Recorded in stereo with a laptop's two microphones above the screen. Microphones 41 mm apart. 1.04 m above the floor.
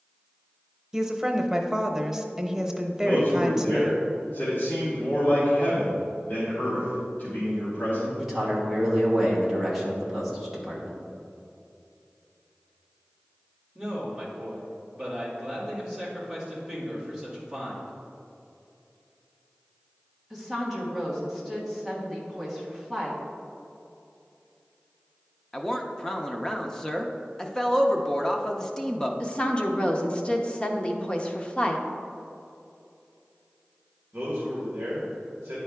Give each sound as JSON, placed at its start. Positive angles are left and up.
{"t": 0.9, "sound": "a woman speaking", "side_deg": -15, "distance_m": 0.8}
{"t": 3.0, "sound": "a man speaking", "side_deg": 50, "distance_m": 1.3}
{"t": 8.2, "sound": "a man speaking", "side_deg": -5, "distance_m": 1.3}
{"t": 13.8, "sound": "a man speaking", "side_deg": -5, "distance_m": 2.0}
{"t": 20.3, "sound": "a woman speaking", "side_deg": -5, "distance_m": 1.4}
{"t": 25.5, "sound": "a man speaking", "side_deg": 15, "distance_m": 0.6}
{"t": 29.2, "sound": "a woman speaking", "side_deg": 25, "distance_m": 0.7}
{"t": 34.1, "sound": "a man speaking", "side_deg": -40, "distance_m": 1.4}